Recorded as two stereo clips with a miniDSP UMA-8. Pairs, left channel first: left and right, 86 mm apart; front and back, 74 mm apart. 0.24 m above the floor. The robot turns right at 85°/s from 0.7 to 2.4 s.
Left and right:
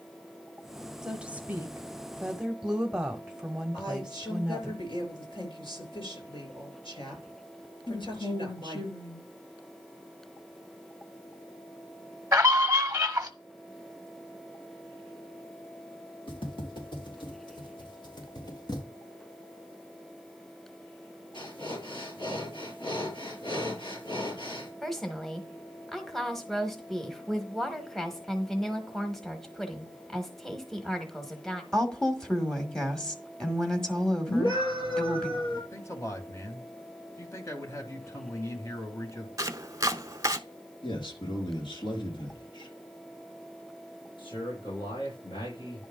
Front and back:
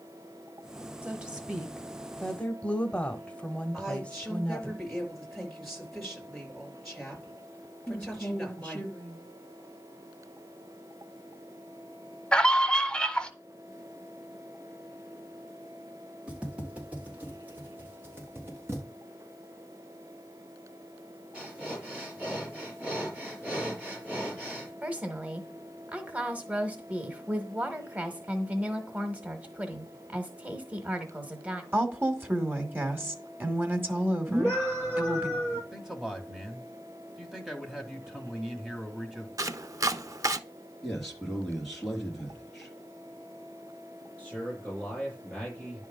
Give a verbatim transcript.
So to speak, Feather blew about from one place I to another. I shall never be able to thank you sufficiently, old chap, for it's touching up my... Personally, I class roast beef with watercress and vanilla cornstarch pudding as tasty articles of diet. I'll pull through, I guess, and when it's all over, no! It will be... Thanks alive, man. Do you think I would have you tumbling in here over each other? Yes, but only a slight advantage. Sir Goliath, Maggie,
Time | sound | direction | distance
1.0 | a woman speaking | 150° right | 1.0 m
3.7 | a woman speaking | 90° left | 5.5 m
7.9 | a woman speaking | 75° left | 4 m
12.3 | a scream | 65° right | 1.0 m
16.3 | footsteps | 100° left | 4 m
21.3 | breathing | 105° left | 5.5 m
24.8 | a woman speaking | 170° left | 1.4 m
31.7 | a woman speaking | 165° left | 1.5 m
34.3 | a scream | 115° left | 7.5 m
35.7 | a man speaking | 100° left | 1.6 m
39.4 | chopping | 140° right | 0.5 m
40.8 | a man speaking | 90° left | 3.5 m
44.2 | a man speaking | 105° left | 6.5 m